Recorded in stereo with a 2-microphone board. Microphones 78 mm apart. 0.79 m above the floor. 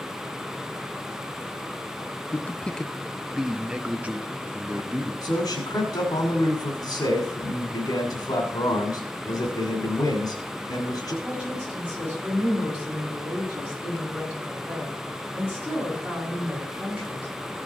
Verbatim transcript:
Who could pick it be negligible? So she crept up on the roof of the safe and began to flap her arms as if they had been wings, and was just... Such instances were numerous in the villages in the West of and still are found in many countries.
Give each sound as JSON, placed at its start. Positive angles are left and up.
{"t": 2.3, "sound": "a man speaking", "side_deg": 25, "distance_m": 0.6}
{"t": 5.2, "sound": "a man speaking", "side_deg": 70, "distance_m": 2.0}
{"t": 11.2, "sound": "a woman speaking", "side_deg": -15, "distance_m": 8.5}